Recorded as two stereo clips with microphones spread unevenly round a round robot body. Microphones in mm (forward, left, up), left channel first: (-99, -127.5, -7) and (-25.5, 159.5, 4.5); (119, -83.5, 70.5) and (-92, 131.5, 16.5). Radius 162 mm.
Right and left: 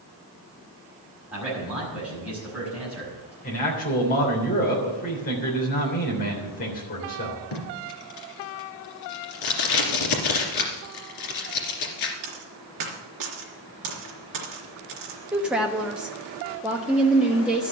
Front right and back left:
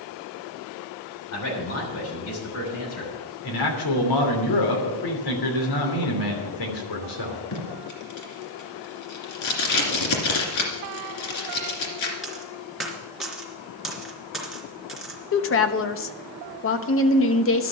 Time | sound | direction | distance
1.3 | a man speaking | 10° right | 5.5 m
3.4 | a man speaking | 40° right | 3 m
7.5 | tape being pulled | 80° right | 2.5 m
12.2 | a dropped coin | 45° left | 3 m
15.3 | a woman speaking | 10° right | 1.0 m